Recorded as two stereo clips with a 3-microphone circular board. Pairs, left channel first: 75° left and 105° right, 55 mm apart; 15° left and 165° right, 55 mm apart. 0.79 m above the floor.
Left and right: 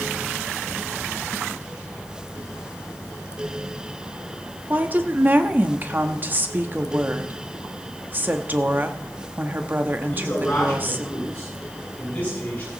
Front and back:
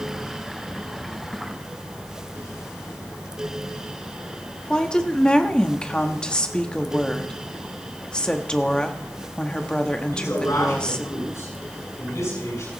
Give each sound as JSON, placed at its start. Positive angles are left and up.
{"t": 4.7, "sound": "a woman speaking", "azimuth_deg": -55, "distance_m": 1.1}
{"t": 10.1, "sound": "a man speaking", "azimuth_deg": 15, "distance_m": 8.0}